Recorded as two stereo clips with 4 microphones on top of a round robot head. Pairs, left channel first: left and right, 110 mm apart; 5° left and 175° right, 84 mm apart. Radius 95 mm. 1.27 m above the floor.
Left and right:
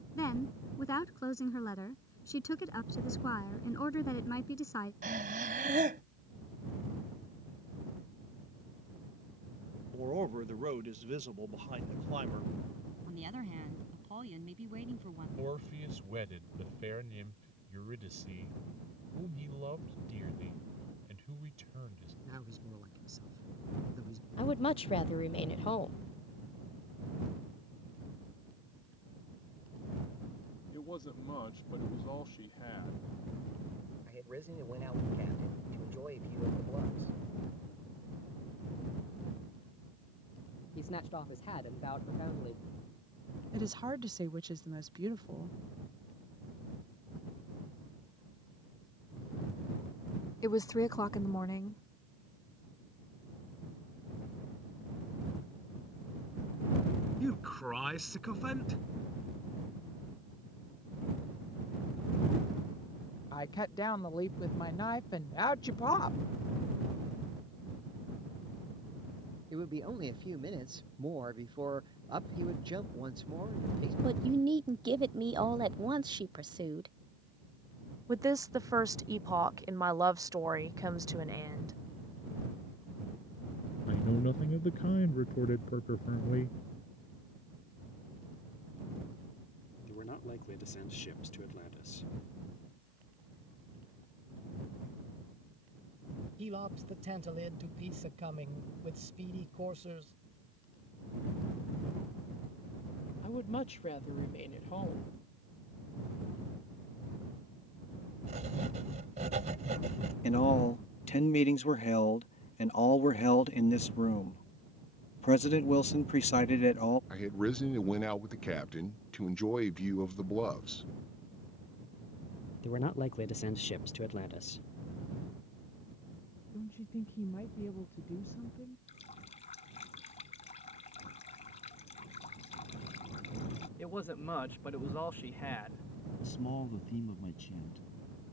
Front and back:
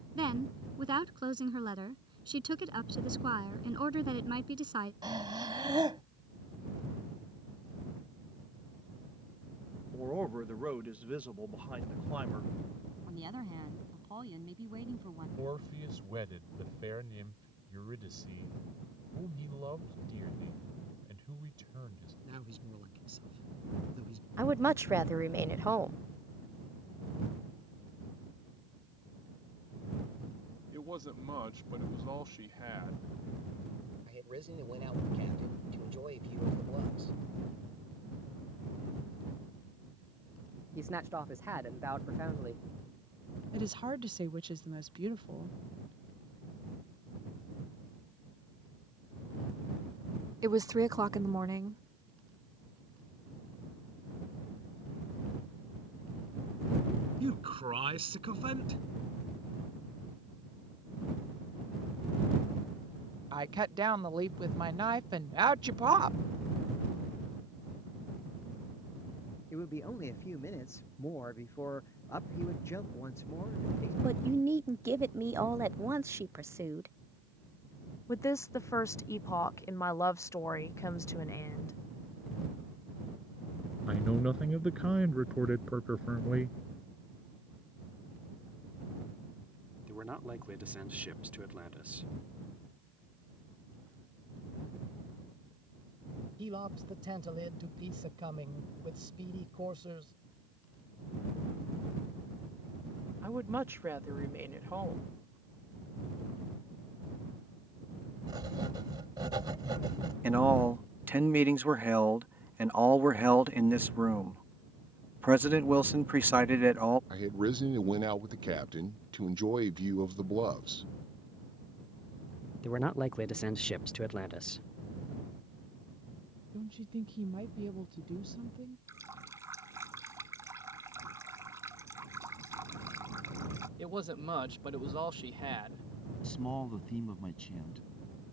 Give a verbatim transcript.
Then, without closing her letter, she took it up to the squire in order that it might be decided. Moreover, the road is visible behind the climber. On the other hand, Apollyon may be waiting for one. Orpheus wedded the fair nymph Eurydice, whom he loved dearly, and who returned his... Now he's more like himself. He's... I would much rather remain at home. It wasn't much, but it was all she had. I had risen and went out with the captain to enjoy a view of the bluffs. He snatched off his hat and bowed profoundly. It is hard to say which is the most beautiful. It was three o'clock in the morning. You cry, sycophant! I cut down the leaf with my knife and out you pop! It would be only a few minutes more before up he would jump once more. But you needn't give it me all at once, she pursued. With this, the first epoch in my love story comes to an end. I know nothing of the kind, retorted Parker firmly. They were not likely to send ships to Atlantis. Pelops the Tantalid to peace a-coming, with speedy coursers. I would much rather remain at home. In all, ten meetings were held, and all were held in this room. President Wilson presided at all. I had risen and went out with the captain to enjoy a view of the bluffs. They were not likely to send ships to Atlantis. Don't you think he might be able to do something? It wasn't much, but it was all she had. Small the theme of my chant.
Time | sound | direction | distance
0.1 | a woman speaking | 155° left | ?
5.0 | breathing | 115° right | ?
9.9 | a man speaking | 95° right | ?
13.1 | a woman speaking | 125° right | ?
15.4 | a man speaking | 125° right | ?
22.2 | a man speaking | 155° right | ?
24.4 | a woman speaking | 125° left | ?
30.7 | a man speaking | 150° left | ?
34.1 | a man speaking | 165° right | ?
40.8 | a man speaking | 125° left | ?
43.5 | a woman speaking | 145° right | ?
50.4 | a woman speaking | 145° left | ?
57.2 | a man speaking | straight behind | ?
63.3 | a woman speaking | 150° left | ?
69.5 | a man speaking | 50° right | ?
74.0 | a woman speaking | 125° right | ?
78.1 | a woman speaking | 40° right | ?
83.9 | a man speaking | 105° left | ?
89.9 | a man speaking | 115° left | ?
96.4 | a man speaking | 130° right | ?
103.2 | a woman speaking | 125° left | ?
108.3 | writing | 120° right | ?
110.2 | a man speaking | 120° left | ?
117.1 | a man speaking | 175° left | ?
122.6 | a man speaking | 85° left | ?
126.5 | a woman speaking | 160° left | ?
128.9 | a running tap | 130° left | ?
133.8 | a man speaking | 165° left | ?
136.2 | a man speaking | 85° left | ?